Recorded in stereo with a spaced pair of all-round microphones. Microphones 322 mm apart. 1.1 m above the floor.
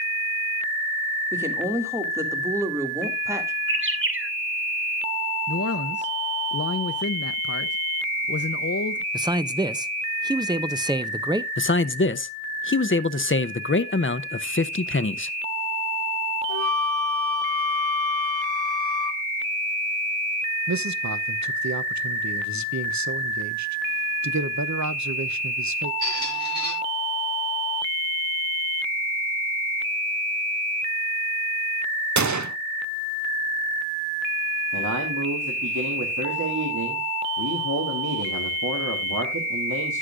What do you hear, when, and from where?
1.3 s a woman speaking: 10° right (ahead or behind), 2 m
3.7 s a bird: 40° right (ahead or behind), 1.8 m
5.5 s a man speaking: 50° left (ahead or behind), 0.5 m
9.1 s a man speaking: 15° right (ahead or behind), 0.5 m
11.6 s a man speaking: 40° left (ahead or behind), 0.5 m
16.5 s a flute: 65° right (ahead or behind), 1.3 m
20.7 s a man speaking: 65° right (ahead or behind), 0.7 m
26.0 s a squeak: 15° left (ahead or behind), 6 m
32.2 s a gunshot: 65° right (ahead or behind), 0.6 m
34.7 s a man speaking: 75° right (ahead or behind), 2 m